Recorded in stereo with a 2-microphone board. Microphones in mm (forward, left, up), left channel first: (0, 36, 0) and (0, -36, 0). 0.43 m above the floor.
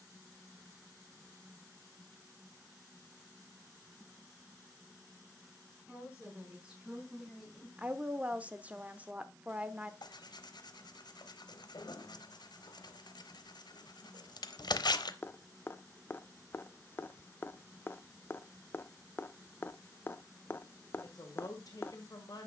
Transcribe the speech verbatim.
I will well, said Sir Launcelot, for I have not... It's a load taken from my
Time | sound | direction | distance
5.9 | a woman speaking | 25° right (ahead or behind) | 5 m
7.8 | a woman speaking | 20° right (ahead or behind) | 0.8 m
10.0 | tearing paper | 75° left (ahead or behind) | 0.8 m
15.2 | dripping | 30° left (ahead or behind) | 0.5 m
21.0 | a woman speaking | 55° left (ahead or behind) | 1.7 m